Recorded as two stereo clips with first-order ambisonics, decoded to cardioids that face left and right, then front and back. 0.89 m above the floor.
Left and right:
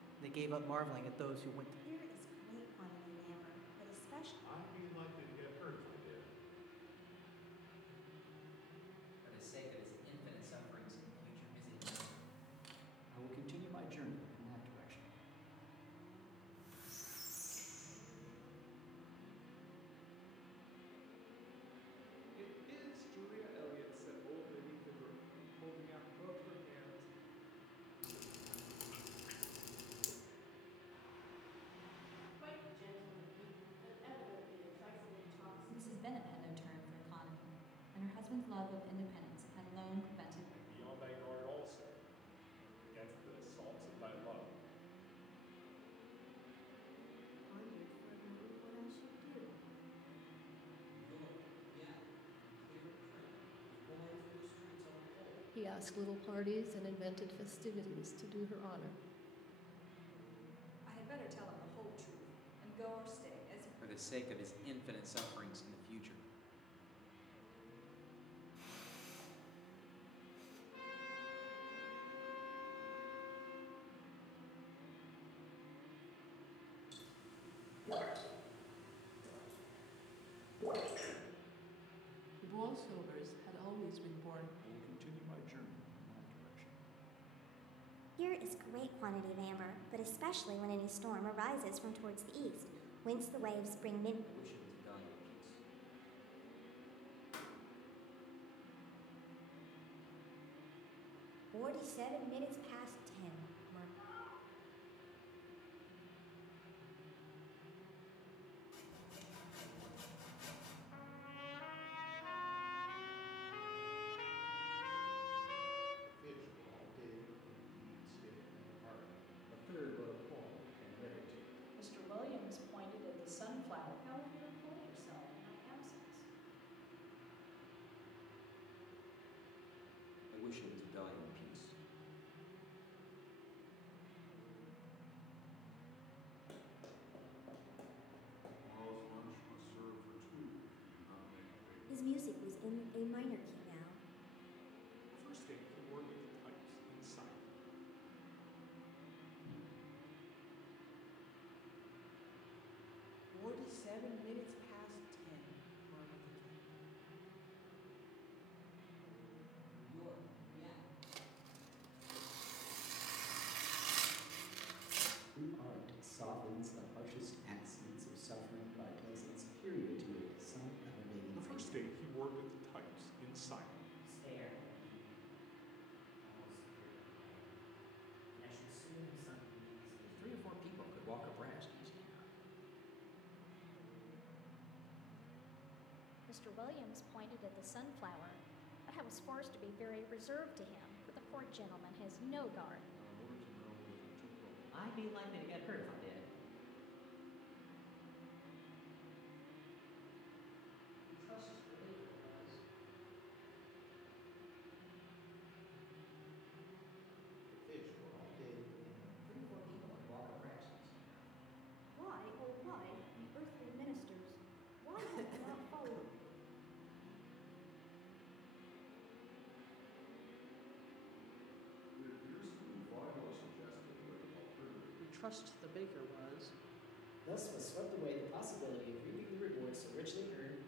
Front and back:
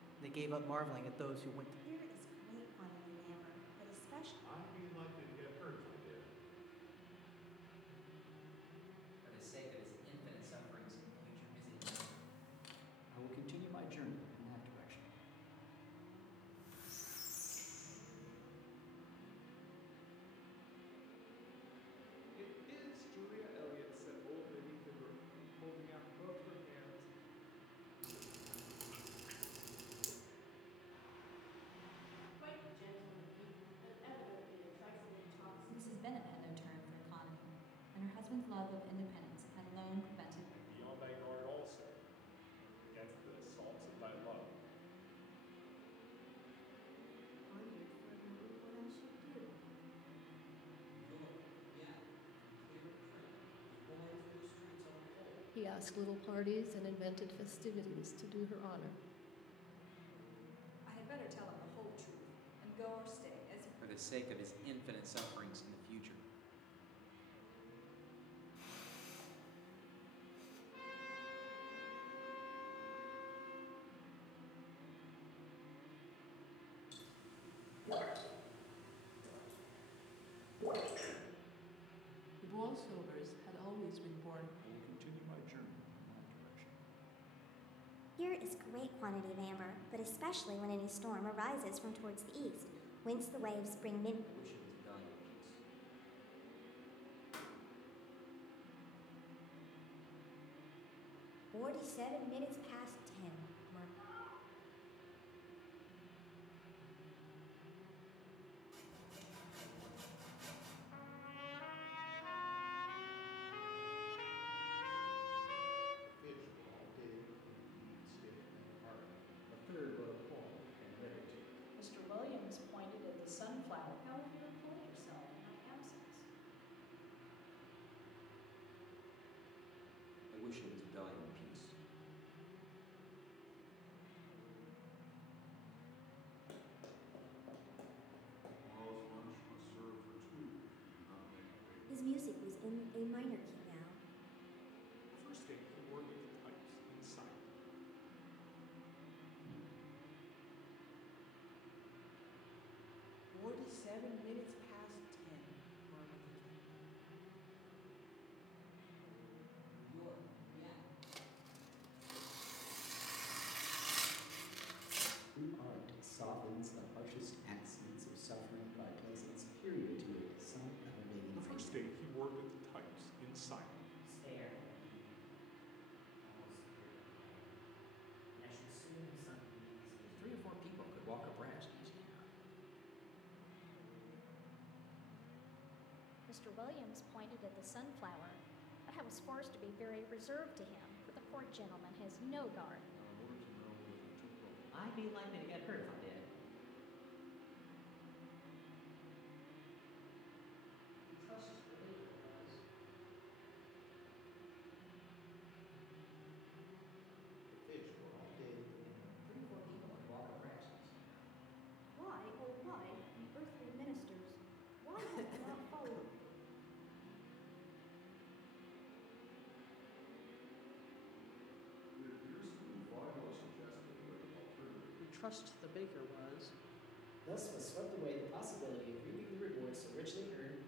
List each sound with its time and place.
0.2 s a man speaking: 110° right, 0.5 m
1.9 s a woman speaking: 155° left, 1.0 m
4.4 s a man speaking: 90° left, 2.5 m
9.2 s a man speaking: 70° left, 3.5 m
11.8 s cutlery clinking: 30° right, 1.0 m
13.1 s a man speaking: 10° right, 1.0 m
16.4 s a squeak: straight ahead, 1.7 m
22.4 s a woman speaking: 35° right, 0.9 m
28.0 s dripping: 100° left, 0.7 m
30.9 s a bird: 30° left, 1.9 m
32.4 s a woman speaking: 15° right, 4.5 m
35.7 s a woman speaking: 155° right, 1.3 m
40.5 s a man speaking: 10° left, 1.8 m
47.2 s a woman speaking: 110° left, 1.3 m
50.8 s a man speaking: 20° left, 3.5 m
55.5 s a woman speaking: 10° left, 0.5 m
60.9 s a woman speaking: 10° right, 1.5 m
63.8 s a man speaking: 175° left, 0.8 m
65.2 s a snare drum: 95° left, 1.0 m
68.5 s a whoosh: 15° left, 1.3 m
70.7 s a trumpet: 55° left, 1.8 m
76.9 s a pop: 5° right, 4 m
81.0 s a cough: 50° left, 3.5 m
82.4 s a woman speaking: 95° right, 0.8 m
84.6 s a man speaking: 175° right, 0.7 m
88.2 s a woman speaking: 90° right, 0.6 m
94.2 s a man speaking: 55° left, 1.6 m
97.3 s a pop: 60° left, 1.0 m
101.5 s a woman speaking: 70° right, 0.8 m
104.0 s a cat meowing: 80° left, 1.8 m
108.7 s sawing: 90° left, 1.8 m
110.9 s a trumpet: 40° left, 0.9 m
116.0 s a man speaking: 5° left, 2 m
119.5 s a man speaking: 30° left, 1.2 m
121.8 s a woman speaking: 20° right, 1.6 m
124.0 s a woman speaking: 25° right, 2 m
130.3 s a man speaking: 100° left, 1.4 m
136.5 s running footsteps: 10° left, 2.5 m; by 138.5 s 45° left, 3 m
138.6 s a man speaking: 85° left, 3 m
141.9 s a woman speaking: 105° left, 0.9 m
145.1 s a man speaking: 20° right, 1.1 m
149.4 s a cupboard door: 105° left, 2 m
153.3 s a woman speaking: 45° left, 1.3 m
159.7 s a man speaking: 20° left, 2 m
161.0 s tearing paper: 100° right, 0.6 m
165.3 s a man speaking: 10° right, 1.6 m
171.3 s a man speaking: 145° right, 0.7 m
174.0 s a man speaking: 40° left, 4 m
180.2 s a man speaking: 40° left, 1.3 m
186.3 s a woman speaking: 55° left, 0.5 m
192.9 s a man speaking: 5° right, 0.8 m
194.7 s a man speaking: 45° left, 1.0 m
201.1 s a woman speaking: 70° left, 4.5 m
207.5 s a man speaking: straight ahead, 2.5 m
209.2 s a man speaking: 5° right, 1.8 m
211.9 s a woman speaking: 120° right, 0.7 m
215.0 s laughter: 50° right, 0.9 m
221.9 s a man speaking: 40° left, 2 m
225.0 s a woman speaking: 45° right, 0.5 m
227.2 s a man speaking: 85° left, 2.5 m